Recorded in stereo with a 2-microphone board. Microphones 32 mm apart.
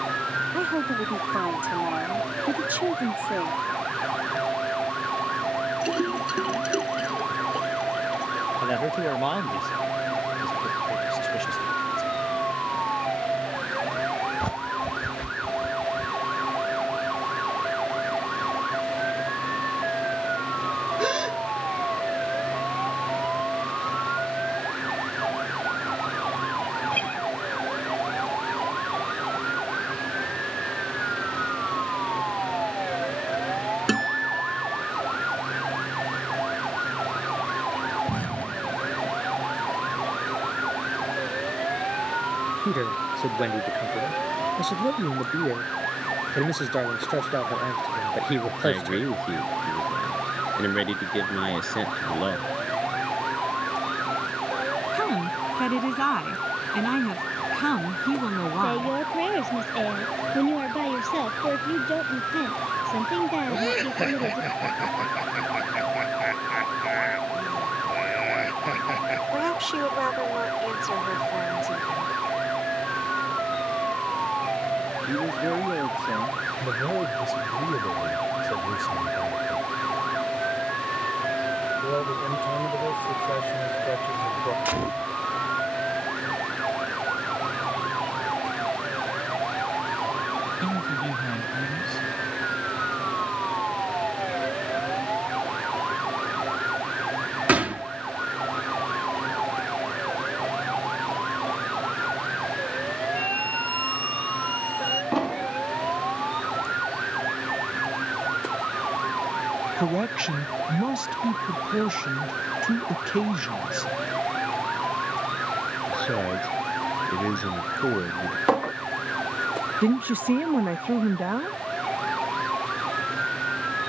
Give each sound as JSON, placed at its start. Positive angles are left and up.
{"t": 0.5, "sound": "a woman speaking", "side_deg": -70}
{"t": 5.8, "sound": "a splash", "side_deg": -30}
{"t": 8.6, "sound": "a man speaking", "side_deg": 20}
{"t": 14.4, "sound": "a bird", "side_deg": 35}
{"t": 21.0, "sound": "a gasp", "side_deg": -30}
{"t": 26.9, "sound": "a guitar", "side_deg": 55}
{"t": 33.9, "sound": "a guitar", "side_deg": 0}
{"t": 38.1, "sound": "an explosion", "side_deg": 55}
{"t": 42.6, "sound": "a man speaking", "side_deg": -5}
{"t": 48.6, "sound": "a man speaking", "side_deg": 20}
{"t": 54.9, "sound": "a woman speaking", "side_deg": 15}
{"t": 58.6, "sound": "a woman speaking", "side_deg": 5}
{"t": 63.5, "sound": "laughter", "side_deg": 5}
{"t": 69.3, "sound": "a woman speaking", "side_deg": -5}
{"t": 75.1, "sound": "a man speaking", "side_deg": -30}
{"t": 76.6, "sound": "a man speaking", "side_deg": 0}
{"t": 81.8, "sound": "a man speaking", "side_deg": 75}
{"t": 84.7, "sound": "a gunshot", "side_deg": -75}
{"t": 90.6, "sound": "a man speaking", "side_deg": 20}
{"t": 97.5, "sound": "a gunshot", "side_deg": -55}
{"t": 103.2, "sound": "a violin", "side_deg": 75}
{"t": 105.1, "sound": "an explosion", "side_deg": 0}
{"t": 109.8, "sound": "a man speaking", "side_deg": -25}
{"t": 115.9, "sound": "a man speaking", "side_deg": 40}
{"t": 118.5, "sound": "a clink", "side_deg": -20}
{"t": 119.8, "sound": "a woman speaking", "side_deg": -70}